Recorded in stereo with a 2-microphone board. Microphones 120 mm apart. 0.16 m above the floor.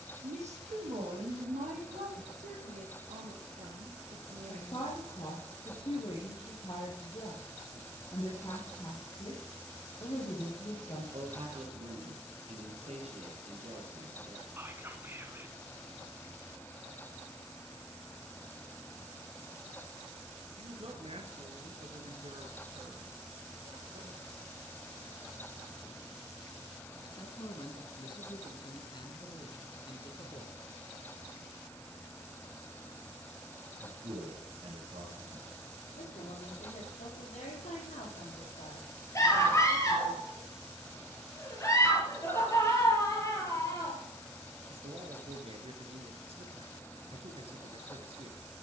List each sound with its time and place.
0.2 s a woman speaking: 75° right (ahead or behind), 5.5 m
2.4 s a woman speaking: 70° right (ahead or behind), 4.5 m
4.5 s a woman speaking: 40° left (ahead or behind), 3.5 m
11.1 s a man speaking: 60° right (ahead or behind), 4.5 m
14.6 s whispering: 20° right (ahead or behind), 1.4 m
20.6 s a man speaking: 55° right (ahead or behind), 2 m
27.0 s a man speaking: 40° left (ahead or behind), 1.5 m
33.8 s a man speaking: 75° right (ahead or behind), 5 m
36.0 s a woman speaking: 75° left (ahead or behind), 5.5 m
39.1 s a scream: 25° left (ahead or behind), 3.5 m
44.7 s a man speaking: 55° right (ahead or behind), 1.8 m